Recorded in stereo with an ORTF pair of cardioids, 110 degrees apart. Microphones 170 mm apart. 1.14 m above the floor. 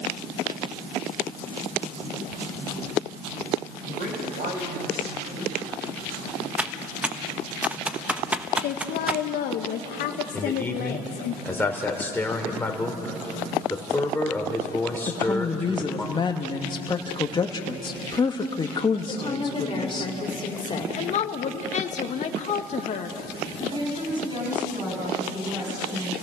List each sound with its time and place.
3.9 s a man speaking: 60° right, 7.5 m
6.6 s typing on a keyboard: 5° right, 1.0 m
8.6 s a woman speaking: 65° left, 1.1 m
10.3 s a man speaking: 10° left, 3 m
15.1 s a woman speaking: 30° left, 1.8 m
19.1 s a woman speaking: 30° left, 4 m
21.0 s a woman speaking: 45° left, 1.5 m
23.6 s a woman speaking: 25° right, 7.5 m